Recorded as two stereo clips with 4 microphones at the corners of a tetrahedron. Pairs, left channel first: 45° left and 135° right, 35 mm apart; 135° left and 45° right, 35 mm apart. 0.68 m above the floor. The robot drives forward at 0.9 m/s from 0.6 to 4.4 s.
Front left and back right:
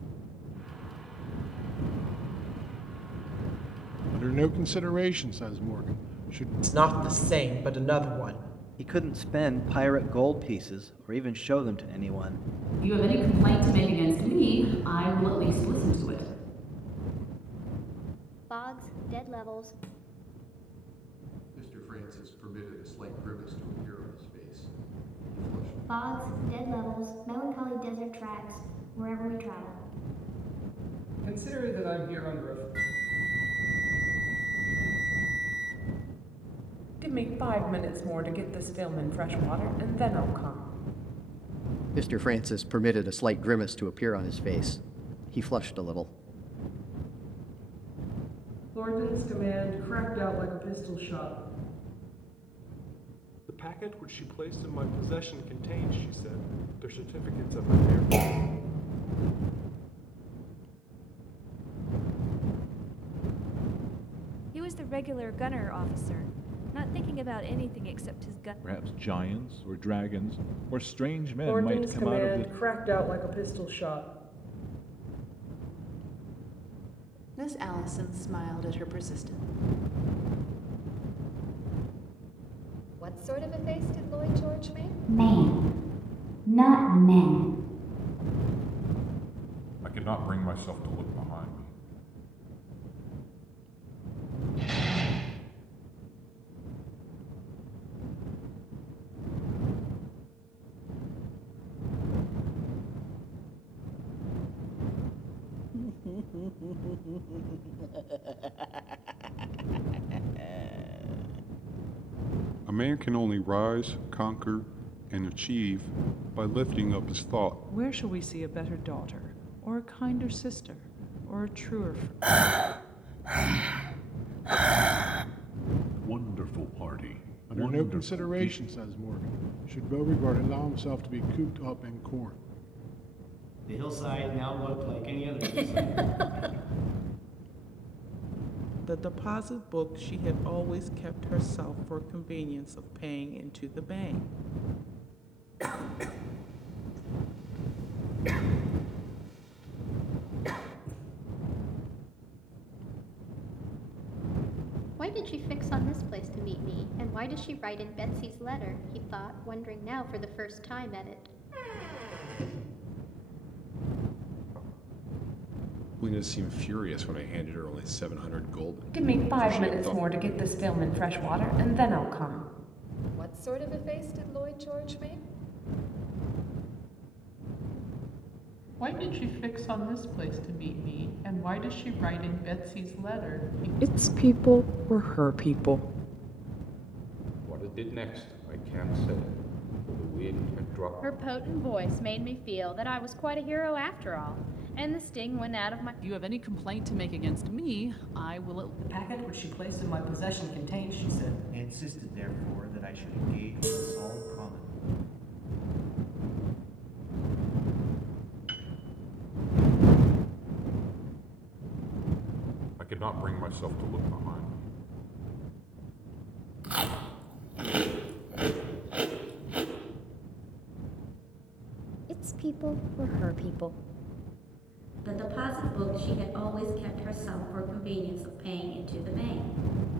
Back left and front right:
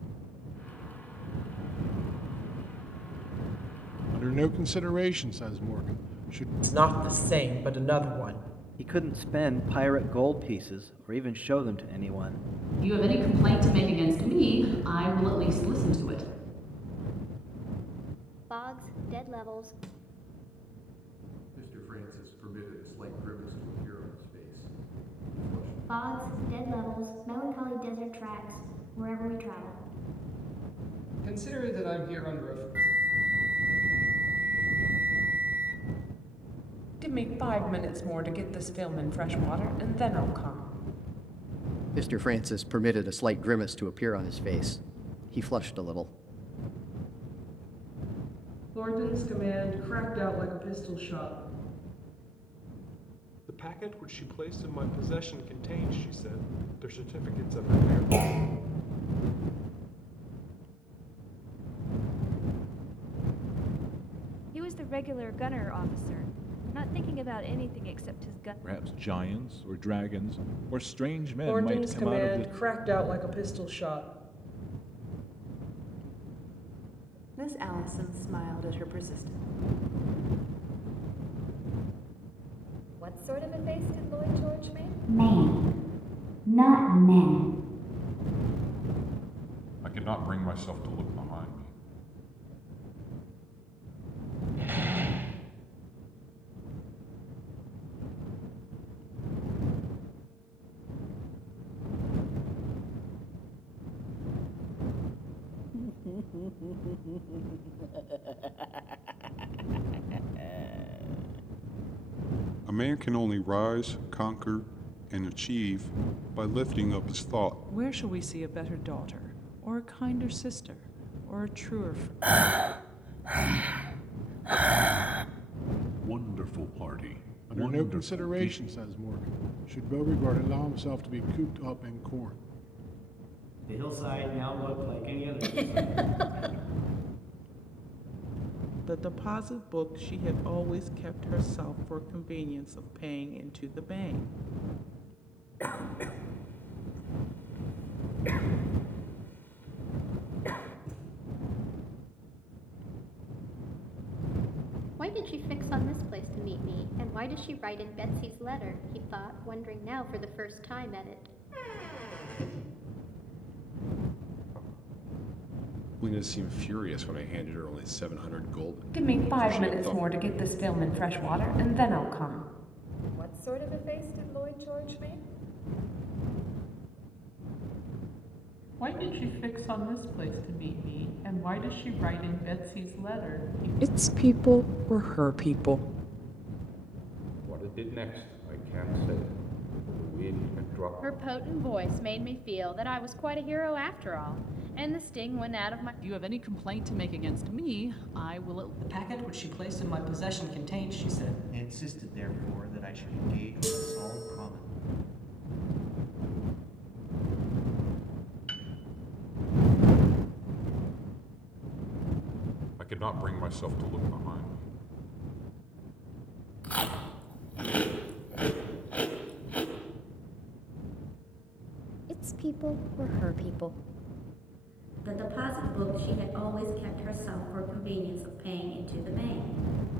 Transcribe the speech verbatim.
Under no consideration, says Morgan. Should... It's not the same, but another one. He couldn't spend pirate gold pieces or even show them to anyone. If you have any complaint to make against me, I will at least listen to it. Boggs, dead levels. Mister Francis permitted a slight grimace to appear on his face. Boggs, dead levels, melancholy desert tracks, wherever we travel. Consider that I'm here under a... Give me five minutes more to get this film in fresh water, and then I'll come. Mister Francis permitted a slight grimace to appear on his face. He flushed a little. Thornton's command cracked out like a pistol shot. The packet which she placed in my possession contains, she said, their certificates of her marriage. He was the regular gunner officer, not thinking about anything except his gun. Perhaps giants or dragons or strange men Thornton's might come out of the... cracked out like a pistol shot. Miss Allison smiled at her persistence. What sort of a face did Lloyd George make? Man, not men. I could not bring myself to look behind me. A man can only rise, conquer, and achieve by lifting up his thought. Where shall we see a better daughter, or a kinder sister, or a truer friend? Wonderful party. Under Wonderful no consideration, people. Says Morgan, should Beauregard allow himself to be cooped up in corn. The hillside now looked like any other hillside. The deposit book she had always kept herself for convenience of paying into the bank. Why did she fix on this place to meet me? And why does she write in Betsy's letter? He thought, wondering now for the first time at it. Lena seemed furious when I handed her only seven hundred gold. Give me five minutes more to get this film in fresh water, and then I'll come. What sort of a face did Lloyd George make? Why did she fix on this place to meet me, and why does she write in Betsy's letter? Its people were her people. What it did next, I can't say. The wind had dropped. Her potent voice made me feel that I was quite a hero after all. And the sting went out of my... If you have any complaint to make against me, I will... The packet which she placed in my possession contains, she said. I insisted, therefore, that I should engage with a solemn promise. I could not bring myself to look behind me. Its people were her people. The deposit book she had always kept herself for convenience of paying into the bank.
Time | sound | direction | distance
4.1 | a man speaking | 70° right | 0.6 m
6.6 | a woman speaking | 80° right | 2.5 m
8.8 | a man speaking | 80° right | 0.9 m
12.8 | a woman speaking | 15° left | 9 m
18.5 | a woman speaking | 5° right | 1.4 m
19.8 | a snare drum | 25° left | 1.2 m
21.6 | a man speaking | 60° right | 8.5 m
25.9 | a woman speaking | 90° right | 8 m
31.2 | a man speaking | 155° right | 4 m
32.8 | a flute | 55° right | 1.6 m
37.0 | a woman speaking | 150° right | 4 m
42.0 | a man speaking | 25° left | 0.5 m
48.8 | a woman speaking | 75° left | 8.5 m
53.5 | a man speaking | 80° left | 2.5 m
58.1 | a clunk | 50° right | 5 m
64.5 | a woman speaking | 145° left | 0.9 m
68.6 | a man speaking | 25° left | 0.5 m
71.5 | a woman speaking | 35° left | 3 m
77.4 | a woman speaking | 50° right | 3 m
83.0 | a woman speaking | 20° right | 3 m
85.1 | a woman speaking | 40° right | 5 m
89.8 | a man speaking | 70° left | 3.5 m
94.6 | a door slam | 35° right | 3 m
105.7 | laughter | 110° left | 0.8 m
112.7 | a man speaking | 155° right | 0.6 m
117.7 | a woman speaking | 25° left | 0.9 m
122.2 | a gasp | 85° right | 0.8 m
126.0 | a man speaking | 20° left | 1.3 m
127.5 | a man speaking | 20° left | 0.8 m
133.7 | a man speaking | 60° right | 7.5 m
135.4 | a giggle | 170° right | 2 m
138.9 | a woman speaking | 60° right | 0.9 m
145.6 | a cough | 140° left | 3 m
150.9 | a thud | 15° left | 7 m
155.0 | a woman speaking | 10° right | 2 m
161.5 | a squeak | straight behind | 6.5 m
166.0 | a man speaking | 95° right | 1.0 m
168.9 | a woman speaking | 175° left | 4 m
173.2 | a woman speaking | 140° left | 3 m
178.8 | a woman speaking | 105° left | 4.5 m
183.8 | a woman speaking | 45° left | 0.6 m
187.5 | a man speaking | 30° right | 2.5 m
191.0 | a woman speaking | straight ahead | 1.1 m
196.0 | a woman speaking | 40° right | 0.8 m
198.8 | a man speaking | 30° left | 5.5 m
201.5 | a man speaking | 170° right | 3.5 m
203.6 | a chime | 135° right | 3 m
208.5 | a piano | 175° right | 2.5 m
212.8 | a man speaking | 150° right | 2.5 m
216.6 | chewing | straight behind | 3.5 m
222.1 | a woman speaking | 170° right | 0.7 m
225.1 | a woman speaking | 75° right | 7.5 m